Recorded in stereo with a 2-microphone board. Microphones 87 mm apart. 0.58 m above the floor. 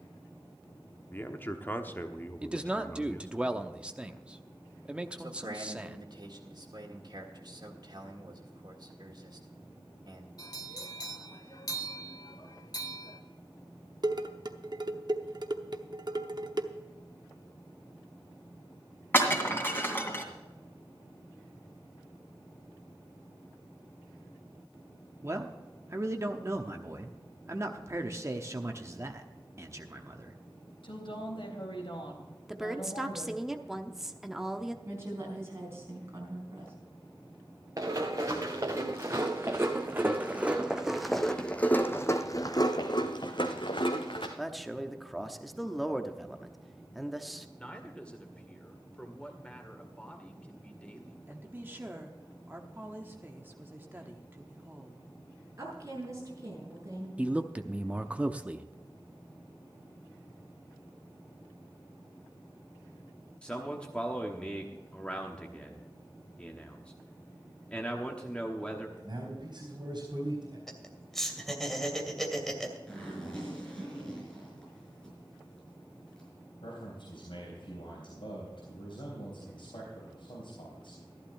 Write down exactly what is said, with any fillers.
The amateur constantly... It does not do to dwell on these things. It makes one so sad. The invitation displayed in characters so telling was, of course, irresistible. Well, I really don't know, my boy. I'm not prepared to say so much as that, answered my mother. Till dawn they hurried on. The bird stopped singing at once, and all the... Richard let his head sink on her breast. But surely the cross is the lower development, and thus... Neither does it appear from what matter a body can be daily. And to be sure, our Polly's face was a study to behold. Up came Mister King with a... He looked at me more closely. Someone's following me around again, he announced. And I want to know whether... Now the piece of worse, Twiggy. Reference was made a few lines above to the resemblance of the specter of sunspots.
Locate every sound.
1.1 s a man speaking: 25° left (ahead or behind), 0.9 m
2.4 s a man speaking: 10° right (ahead or behind), 0.8 m
5.2 s a man speaking: 55° right (ahead or behind), 1.9 m
10.4 s a bell: 45° left (ahead or behind), 1.1 m
14.0 s dishes clattering: 55° right (ahead or behind), 0.8 m
19.1 s breaking glass: 25° left (ahead or behind), 2 m
25.2 s a man speaking: 35° right (ahead or behind), 1.0 m
30.8 s a woman speaking: 70° left (ahead or behind), 4 m
32.5 s a woman speaking: 5° right (ahead or behind), 0.9 m
34.9 s a woman speaking: 30° right (ahead or behind), 4.5 m
37.8 s running footsteps: 40° right (ahead or behind), 3 m; by 44.3 s 75° left (ahead or behind), 1.9 m
44.4 s a man speaking: centre (ahead or behind), 0.9 m
47.6 s a man speaking: 10° left (ahead or behind), 2.0 m
51.3 s a woman speaking: 25° right (ahead or behind), 1.1 m
55.6 s a woman speaking: 35° right (ahead or behind), 6.5 m
57.2 s a man speaking: 15° right (ahead or behind), 0.6 m
63.4 s a man speaking: 10° left (ahead or behind), 1.1 m
69.0 s a man speaking: 60° right (ahead or behind), 4.5 m
70.7 s laughter: 5° left (ahead or behind), 2.5 m
72.9 s a zipper: 10° left (ahead or behind), 5.5 m
76.6 s a man speaking: 70° left (ahead or behind), 3.5 m